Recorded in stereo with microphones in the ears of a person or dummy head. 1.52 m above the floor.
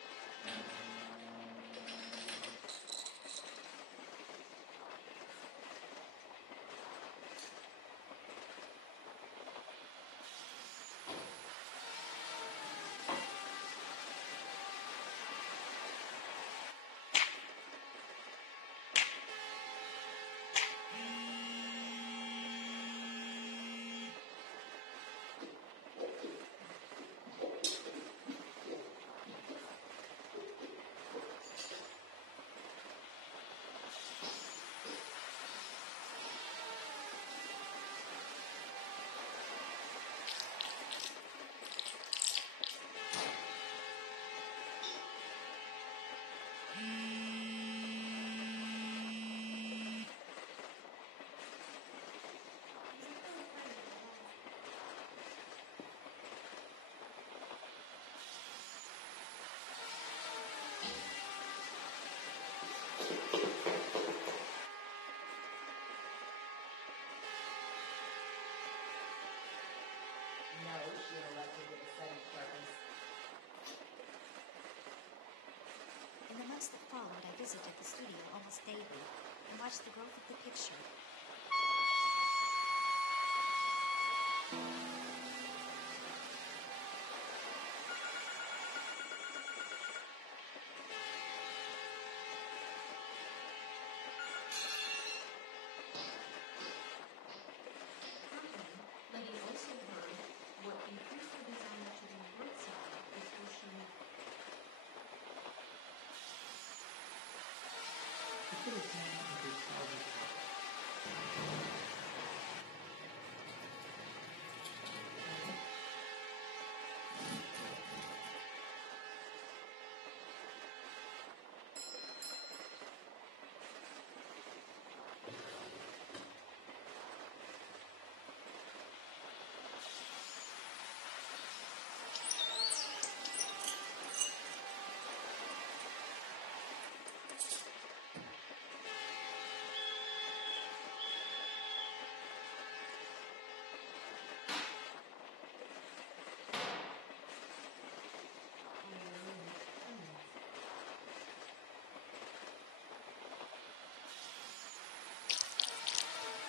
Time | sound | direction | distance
0.4 | a squeak | 5° right (ahead or behind) | 0.8 m
2.7 | a rattle | 50° right (ahead or behind) | 0.6 m
7.4 | cutlery clinking | centre (ahead or behind) | 5 m
11.1 | a drawer | 15° left (ahead or behind) | 2.5 m
17.1 | a crack | 35° left (ahead or behind) | 0.6 m
20.9 | a phone buzzing | 5° left (ahead or behind) | 2 m
25.4 | a whoosh | 65° right (ahead or behind) | 8 m
31.4 | breaking glass | 45° right (ahead or behind) | 4.5 m
34.2 | footsteps | 20° right (ahead or behind) | 7 m
40.3 | chewing | 30° left (ahead or behind) | 1.3 m
43.1 | a gunshot | 75° left (ahead or behind) | 0.9 m
44.8 | a cowbell | 35° left (ahead or behind) | 4 m
46.7 | a phone buzzing | 35° right (ahead or behind) | 0.5 m
52.9 | a woman speaking | 85° right | 3 m
55.8 | writing | 30° left (ahead or behind) | 0.6 m
60.8 | a rattle | 10° left (ahead or behind) | 3 m
62.6 | running footsteps | 5° right (ahead or behind) | 6 m
64.5 | a trumpet | 55° right (ahead or behind) | 0.6 m
70.5 | a woman speaking | 5° left (ahead or behind) | 3 m
73.5 | a microwave | 15° left (ahead or behind) | 4.5 m
76.3 | a woman speaking | 80° left | 1.2 m
81.5 | a trumpet | 5° left (ahead or behind) | 1.0 m
84.5 | a guitar | 20° right (ahead or behind) | 0.8 m
87.9 | a phone ringing | 55° left (ahead or behind) | 1.4 m
94.5 | dishes clattering | 10° right (ahead or behind) | 3 m
95.9 | footsteps | 45° right (ahead or behind) | 3 m
98.3 | a woman speaking | 75° left (ahead or behind) | 3 m
108.5 | a man speaking | 45° right (ahead or behind) | 1.4 m
111.0 | a cupboard door | 30° left (ahead or behind) | 1.2 m
117.1 | tearing paper | 60° right (ahead or behind) | 3.5 m
121.8 | a doorbell | 40° right (ahead or behind) | 1.9 m
125.3 | a drawer | 5° left (ahead or behind) | 5 m
132.2 | a bird | 70° left (ahead or behind) | 1.9 m
133.6 | cutlery clinking | 60° right (ahead or behind) | 1.9 m
138.2 | knocking | 55° right (ahead or behind) | 0.8 m
139.7 | a scream | 30° right (ahead or behind) | 6.5 m
144.5 | a gunshot | 5° left (ahead or behind) | 2.0 m
148.8 | a woman speaking | 55° right (ahead or behind) | 8 m
155.3 | chewing | 50° left (ahead or behind) | 0.5 m